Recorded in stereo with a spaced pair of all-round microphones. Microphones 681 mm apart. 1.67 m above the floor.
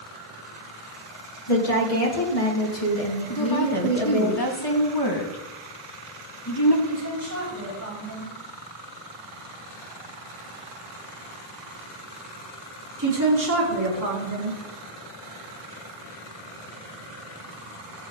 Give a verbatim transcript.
The gigantic magnitude and immediately available. That same word. Did you know you said chocolate about him? She turned sharply upon him.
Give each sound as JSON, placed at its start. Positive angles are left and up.
{"t": 1.5, "sound": "a woman speaking", "side_deg": 60, "distance_m": 3.0}
{"t": 3.3, "sound": "a woman speaking", "side_deg": 35, "distance_m": 2.5}
{"t": 6.9, "sound": "a woman speaking", "side_deg": -25, "distance_m": 9.0}
{"t": 13.0, "sound": "a woman speaking", "side_deg": -25, "distance_m": 4.5}